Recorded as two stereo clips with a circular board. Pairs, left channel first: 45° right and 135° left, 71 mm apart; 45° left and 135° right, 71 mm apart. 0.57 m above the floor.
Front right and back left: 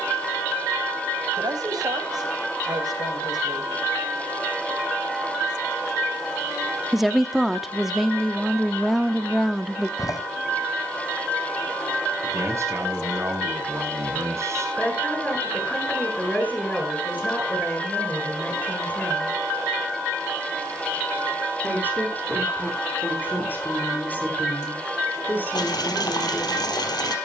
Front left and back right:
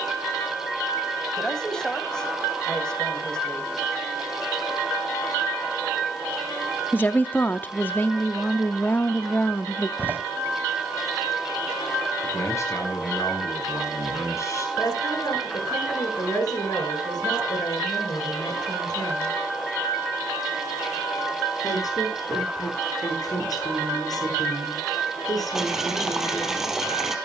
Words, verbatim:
Did I see socks? I have some pictures. His every thought was vainly wandering round and round the glanced out around with one embrace. But I found out that the company for Rosie Miller was not what I had known it in nineteen ten. I tripped and picked and clinched my arms again. This was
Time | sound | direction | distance
1.4 | a man speaking | 125° left | 3.5 m
6.9 | a woman speaking | 50° left | 0.7 m
10.0 | a door slam | 75° right | 3 m
12.2 | a man speaking | 90° left | 6 m
14.8 | a woman speaking | 20° left | 8 m
21.6 | a woman speaking | 20° left | 8 m
25.6 | boiling | 50° right | 3 m